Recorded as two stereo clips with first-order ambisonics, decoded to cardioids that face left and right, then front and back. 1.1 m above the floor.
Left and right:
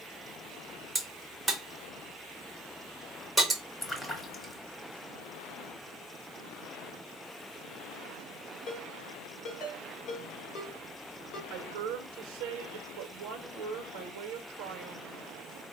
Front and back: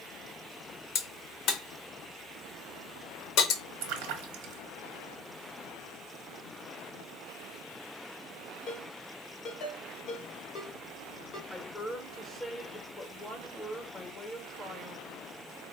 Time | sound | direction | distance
0.9 | a crack | 5° right | 1.0 m
3.8 | a splash | 170° left | 0.9 m
8.7 | a ringtone | 45° left | 1.7 m
11.5 | a woman speaking | 75° right | 0.8 m